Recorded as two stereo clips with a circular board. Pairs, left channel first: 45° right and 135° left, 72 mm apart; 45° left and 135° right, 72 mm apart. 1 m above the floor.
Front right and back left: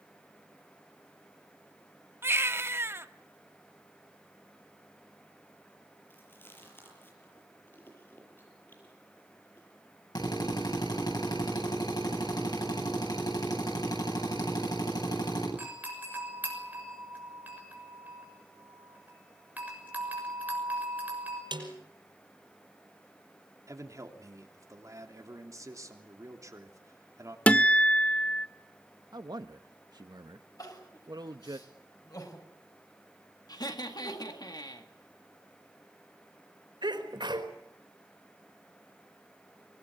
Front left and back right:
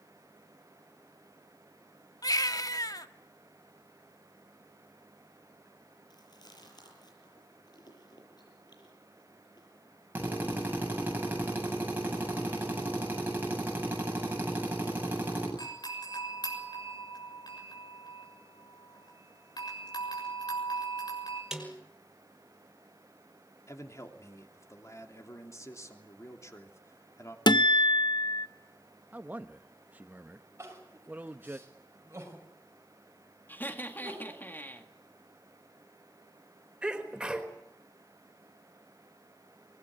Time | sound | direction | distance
2.2 | a baby crying | 80° left | 0.9 m
6.1 | chewing | 15° left | 7 m
10.2 | a drill | 70° right | 8.5 m
15.6 | a doorbell | 70° left | 7 m
21.5 | a snare drum | 140° left | 5 m
23.7 | a man speaking | 90° left | 3 m
27.5 | a guitar | 30° left | 0.7 m
29.1 | a man speaking | 155° left | 1.0 m
30.6 | crying | 80° right | 5 m
33.5 | laughter | 20° right | 2 m
36.8 | a sneeze | 145° left | 4.5 m